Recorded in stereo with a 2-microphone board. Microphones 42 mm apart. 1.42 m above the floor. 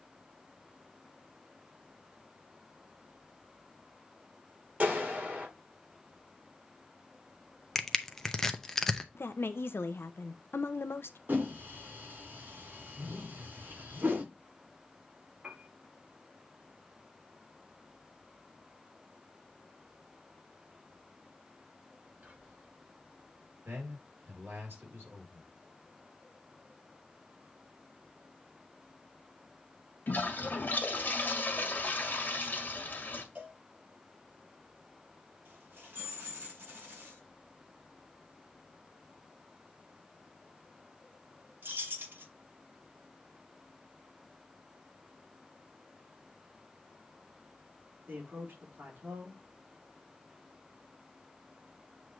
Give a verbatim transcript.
That may easily happen among the most... Then, at last, it was over. They approached the plateau.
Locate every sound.
4.8 s a clap: 45° right (ahead or behind), 3.5 m
7.8 s crushing: 10° left (ahead or behind), 0.7 m
9.2 s a woman speaking: 85° left, 0.7 m
11.3 s a whoosh: 55° right (ahead or behind), 2 m
15.4 s a piano: 30° right (ahead or behind), 1.6 m
22.2 s whispering: 50° right (ahead or behind), 4.5 m
23.6 s a man speaking: 70° right (ahead or behind), 5.5 m
30.1 s a toilet flushing: 50° left (ahead or behind), 1.7 m
33.4 s a cowbell: 55° right (ahead or behind), 4 m
35.5 s a dropped coin: 65° right (ahead or behind), 5 m
41.6 s keys jangling: 65° right (ahead or behind), 1.6 m
48.1 s a man speaking: 65° right (ahead or behind), 3.5 m